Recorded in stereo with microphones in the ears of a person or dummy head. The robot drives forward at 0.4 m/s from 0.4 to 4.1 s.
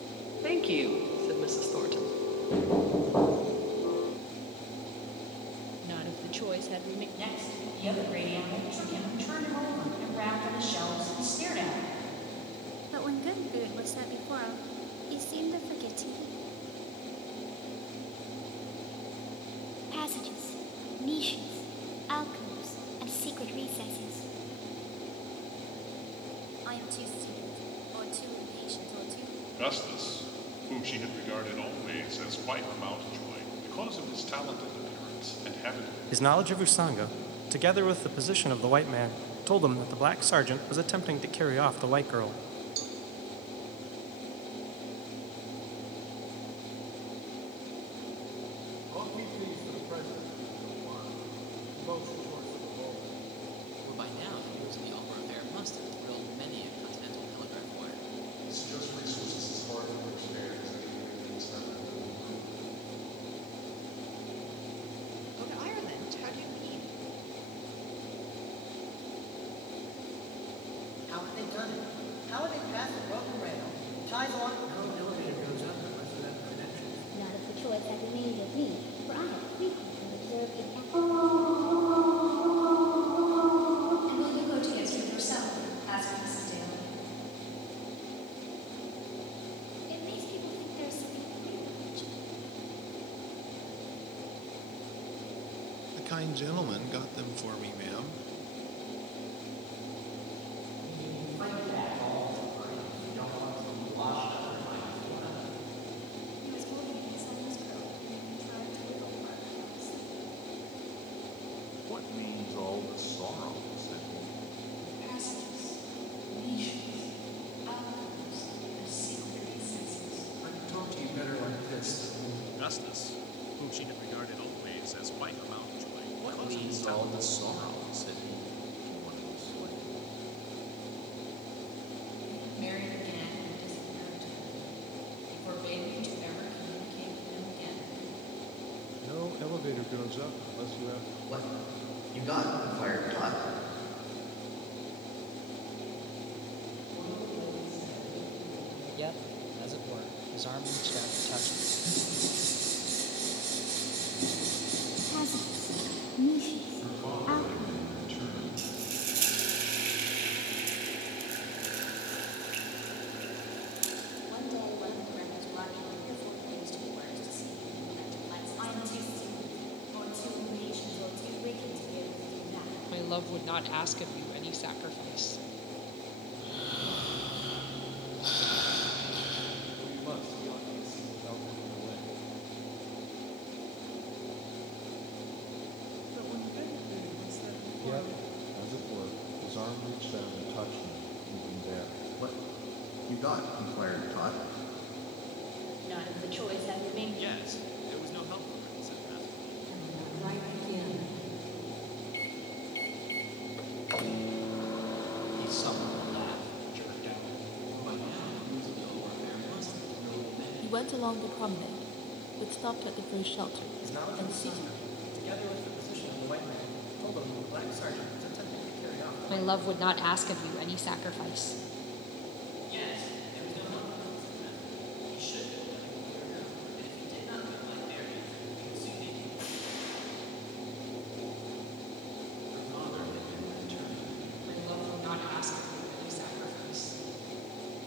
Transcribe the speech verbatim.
Thank you, said Missus Thornton. Not if the choice had been made. Next, the other great animal took him and turned him over and rapped on the shelves and stared at him. But when good food was set before him, he seemed to forget to eat. Passages, niches, alcoves, and secret recesses. I am too stupid, or too impatient, or too... Augustus, whom she had regarded always as quite a Mountjoy, because of his talented appearance and habit. His knowledge of Usanga, together with the position of the white man, told him that the black sergeant was attempting to carry off the white girl. Kind gentleman got them for me, ma'am. What means all the sorrow? Passages, niches, alcoves, and secret recesses. I can talk to you better like this. Augustus, whom she had regarded always as quite a Mountjoy. What means all the sorrow, said he, to one of his slaves. Married again and disinherited him. He forbade me to ever communicate with him again. No elevator goes up unless you have... What? You got a fire dot. Yep, as it were. His arm reached out to touch me. Love would not ask of you any sacrifice. We must be on his without moving away. But when good food was set before him, as it were, his arm reached down and touched me, even there. What you got? Inquired Todd. Not if the choice had remained. Yes, there was no help for him, said Master. Right again. He summoned a laugh, jerked out. By now, he was nowhere very musty. He went along the promenade, but stopped at the first shelter, and seated, together with the position of the white man, told him the black sergeant was attempting to carry off. My love would not ask of you any sacrifice. Yes, there was no help for him. He should have let him clear out, and if he did not look like there, he would soon be. Her father had been returned. My love would not ask of you any sacrifice.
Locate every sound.
0.4 s a woman speaking: 5° right (ahead or behind), 1.9 m; by 2.2 s 10° right (ahead or behind), 1.3 m
2.5 s knocking: 10° left (ahead or behind), 0.6 m; by 3.6 s 5° left (ahead or behind), 1.0 m
5.8 s a woman speaking: 45° right (ahead or behind), 1.1 m
7.2 s a woman speaking: 10° right (ahead or behind), 7.5 m
12.9 s a woman speaking: 80° right, 1.1 m
19.9 s a woman speaking: 5° left (ahead or behind), 1.0 m
26.6 s a woman speaking: 65° right (ahead or behind), 1.1 m
29.5 s a man speaking: centre (ahead or behind), 2.5 m
36.1 s a man speaking: 50° right (ahead or behind), 0.5 m
42.8 s a cowbell: 70° right (ahead or behind), 1.3 m
48.9 s a man speaking: 25° right (ahead or behind), 2.0 m
53.8 s a man speaking: 75° right (ahead or behind), 1.9 m
58.5 s a man speaking: 20° left (ahead or behind), 6.5 m
65.4 s a woman speaking: 50° right (ahead or behind), 1.6 m
71.1 s a man speaking: 10° left (ahead or behind), 3.5 m
74.6 s a man speaking: 50° right (ahead or behind), 3 m
77.1 s a woman speaking: 40° left (ahead or behind), 1.2 m
80.9 s an alarm: 20° right (ahead or behind), 5.5 m
84.1 s a woman speaking: 25° left (ahead or behind), 8.5 m
89.9 s a woman speaking: 55° left (ahead or behind), 4 m
96.0 s a man speaking: 55° right (ahead or behind), 0.8 m
100.8 s a man speaking: 80° right, 6 m
106.4 s a woman speaking: 80° left, 3.5 m
111.9 s a man speaking: 15° left (ahead or behind), 1.3 m
115.0 s a woman speaking: 50° left (ahead or behind), 7 m
120.4 s a man speaking: 55° left (ahead or behind), 3 m
122.5 s a man speaking: 80° left, 0.8 m
126.2 s a man speaking: 55° right (ahead or behind), 1.8 m
132.3 s a woman speaking: 45° left (ahead or behind), 6 m
139.0 s a man speaking: 25° right (ahead or behind), 0.7 m
141.3 s a man speaking: 5° left (ahead or behind), 6.5 m
146.9 s a woman speaking: 35° left (ahead or behind), 6 m
149.0 s a man speaking: 25° right (ahead or behind), 1.1 m
150.7 s scissors: 50° right (ahead or behind), 4 m
155.1 s a woman speaking: 55° left (ahead or behind), 0.6 m
156.8 s a man speaking: centre (ahead or behind), 7.5 m
158.6 s frying: 50° right (ahead or behind), 1.6 m
164.3 s a woman speaking: 70° left (ahead or behind), 4.5 m
168.6 s a woman speaking: 40° left (ahead or behind), 3 m
172.9 s a woman speaking: 35° left (ahead or behind), 0.7 m
176.3 s snoring: 25° left (ahead or behind), 8.5 m
179.8 s a man speaking: 10° left (ahead or behind), 2.0 m
186.2 s a woman speaking: 40° right (ahead or behind), 1.3 m
187.8 s a man speaking: 25° right (ahead or behind), 0.8 m
192.2 s a man speaking: 75° left (ahead or behind), 1.5 m
195.8 s a woman speaking: 5° right (ahead or behind), 4 m
197.2 s a man speaking: 70° left (ahead or behind), 1.1 m
199.7 s a woman speaking: 25° right (ahead or behind), 4.5 m
202.1 s a microwave: 15° left (ahead or behind), 0.6 m
205.4 s a man speaking: 60° left (ahead or behind), 3.5 m
207.7 s a man speaking: 80° right, 3.5 m
210.6 s a woman speaking: 25° left (ahead or behind), 0.7 m
213.8 s a man speaking: 50° left (ahead or behind), 3 m
219.3 s a woman speaking: 25° left (ahead or behind), 1.1 m
222.7 s a man speaking: 50° left (ahead or behind), 7.5 m
229.4 s an explosion: 40° left (ahead or behind), 1.8 m
232.5 s a man speaking: 35° right (ahead or behind), 5 m
234.5 s a woman speaking: 70° right (ahead or behind), 6 m